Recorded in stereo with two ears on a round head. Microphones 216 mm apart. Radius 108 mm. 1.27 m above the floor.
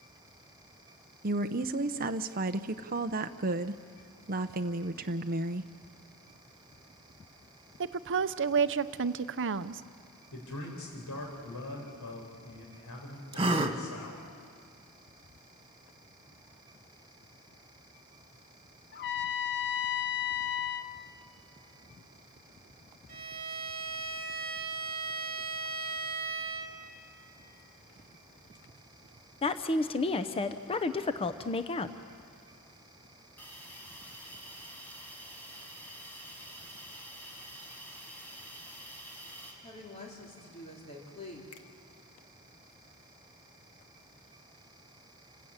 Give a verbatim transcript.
You are easily satisfied if you call that good, laughingly returned Mary. They proposed a wager of twenty crowns. It drinks the dark blood of the inhabitants of the south. That seems to me, I said, rather difficult to make out. Having license to do as they please.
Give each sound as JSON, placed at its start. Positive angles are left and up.
{"t": 1.2, "sound": "a woman speaking", "side_deg": -35, "distance_m": 0.7}
{"t": 7.8, "sound": "a woman speaking", "side_deg": -55, "distance_m": 0.7}
{"t": 10.3, "sound": "a man speaking", "side_deg": 85, "distance_m": 4.0}
{"t": 13.3, "sound": "a gasp", "side_deg": -20, "distance_m": 1.6}
{"t": 18.9, "sound": "a trumpet", "side_deg": 50, "distance_m": 0.9}
{"t": 23.1, "sound": "a violin", "side_deg": -40, "distance_m": 1.9}
{"t": 29.4, "sound": "a woman speaking", "side_deg": 25, "distance_m": 0.7}
{"t": 33.4, "sound": "a hiss", "side_deg": 10, "distance_m": 3.5}
{"t": 39.6, "sound": "a woman speaking", "side_deg": 25, "distance_m": 3.5}
{"t": 41.5, "sound": "a finger snap", "side_deg": 70, "distance_m": 1.5}